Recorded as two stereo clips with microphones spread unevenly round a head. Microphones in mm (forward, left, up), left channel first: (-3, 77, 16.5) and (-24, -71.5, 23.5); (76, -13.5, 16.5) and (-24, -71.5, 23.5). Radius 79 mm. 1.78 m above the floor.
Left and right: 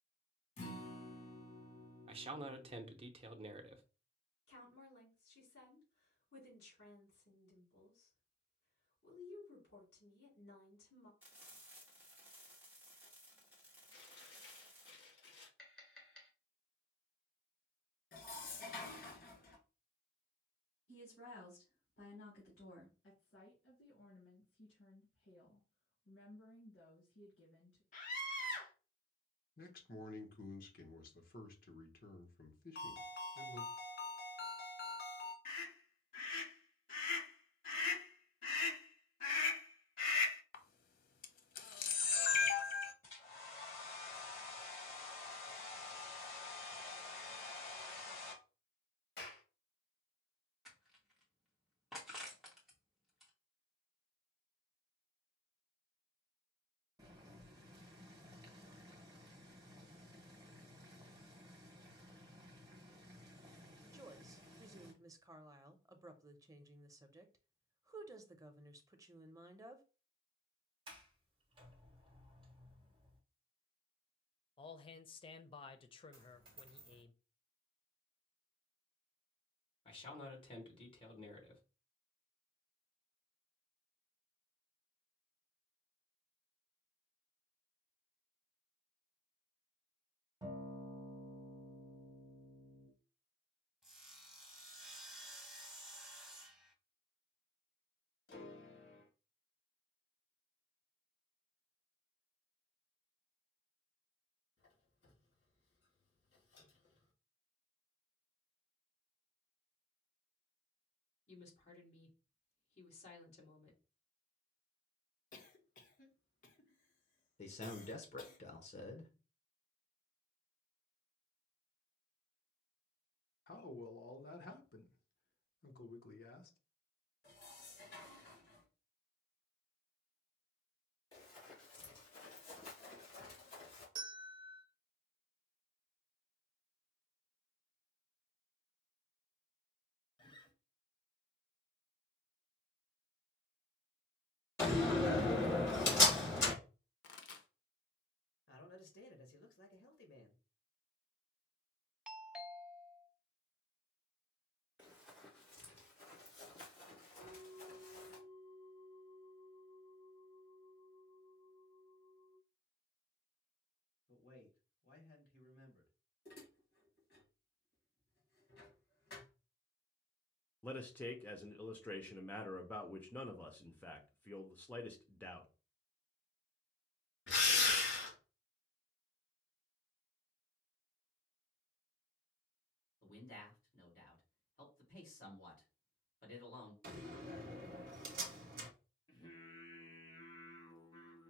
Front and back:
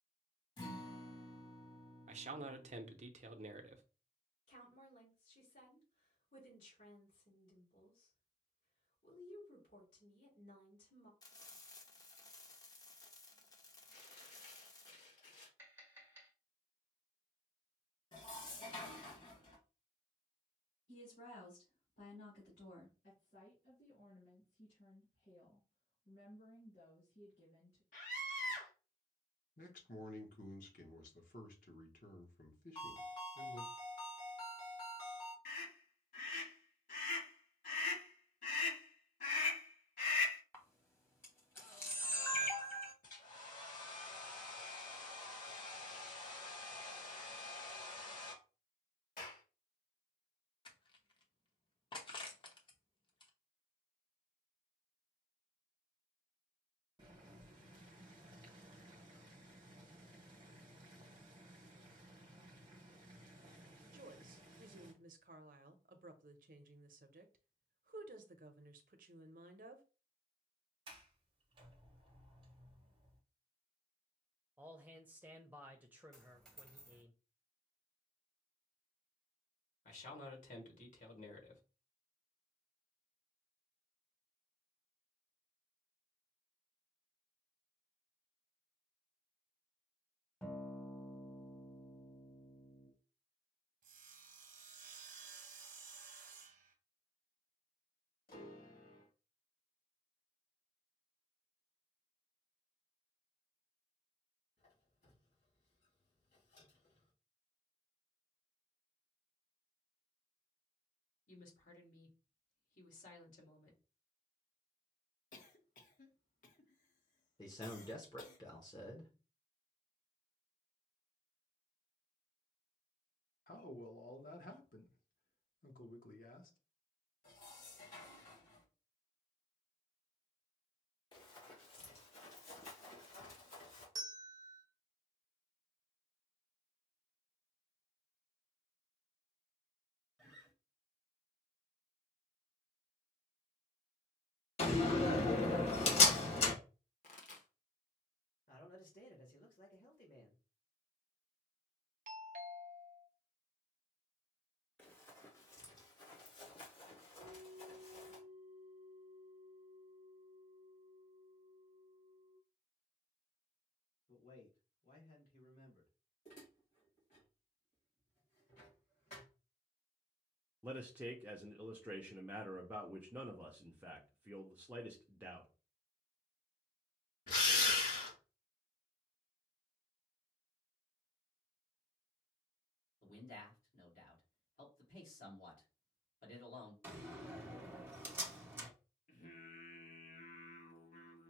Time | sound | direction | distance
0.6 | a guitar | 70° left | 1.9 m
2.1 | a man speaking | 145° right | 0.6 m
4.5 | a woman speaking | 60° left | 3 m
11.2 | frying | 25° right | 1.0 m
13.9 | chewing | 60° left | 2.5 m
15.6 | tapping | 170° left | 1.5 m
18.1 | dishes clattering | 85° left | 1.5 m
20.9 | a woman speaking | 55° left | 2.5 m
23.0 | a woman speaking | 70° left | 2 m
27.9 | a scream | 40° left | 0.8 m
29.6 | a man speaking | 50° left | 1.0 m
32.8 | a ringtone | 90° left | 1.1 m
35.5 | a scream | 40° left | 3.5 m
40.5 | a camera shutter | 110° left | 0.7 m
43.0 | a hair dryer | 30° left | 2 m
49.2 | a clap | 55° left | 2 m
50.6 | crushing | 10° right | 1.0 m
57.0 | boiling | 145° right | 1.1 m
63.9 | a woman speaking | 165° right | 0.7 m
70.9 | a sliding door | 135° right | 0.9 m
74.6 | a man speaking | 135° left | 0.5 m
76.1 | a dropped coin | 60° right | 1.7 m
79.8 | a man speaking | 25° left | 1.6 m
90.4 | a guitar | 50° right | 1.8 m
93.8 | sawing | 175° left | 0.6 m
98.3 | a piano | 60° left | 1.9 m
104.6 | a squeak | 60° left | 2.5 m
111.3 | a woman speaking | 30° left | 1.7 m
115.3 | a cough | 40° left | 1.1 m
117.4 | a man speaking | 80° left | 0.8 m
123.5 | a man speaking | 50° left | 0.9 m
127.2 | dishes clattering | 35° left | 2.5 m
131.1 | running footsteps | 30° left | 2.0 m
133.9 | a bell | 130° right | 1.1 m
140.2 | a guitar | 130° left | 0.8 m
144.6 | a door slam | 10° left | 1.5 m
147.0 | a pop | 70° left | 0.8 m
148.5 | a man speaking | 65° left | 1.1 m
152.1 | a doorbell | 175° left | 0.5 m
154.8 | running footsteps | 40° right | 1.8 m
157.2 | a bell | 35° left | 2 m
164.1 | a man speaking | 50° left | 2 m
166.2 | dishes clattering | 70° left | 1.6 m
170.6 | a man speaking | 155° left | 0.5 m
177.3 | a drill | 60° left | 3 m
183.0 | a man speaking | 40° left | 1.8 m
186.8 | a door slam | 85° right | 1.2 m
189.1 | singing | 15° left | 0.8 m